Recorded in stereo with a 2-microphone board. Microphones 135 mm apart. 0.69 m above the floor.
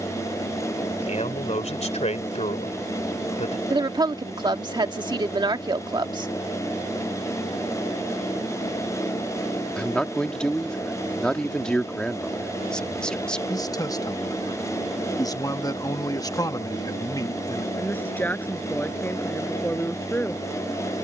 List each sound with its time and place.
1.0 s a man speaking: 55° left (ahead or behind)
3.7 s a woman speaking: 35° right (ahead or behind)
9.8 s a man speaking: 5° left (ahead or behind)
13.5 s a man speaking: 25° left (ahead or behind)
17.8 s a woman speaking: 15° left (ahead or behind)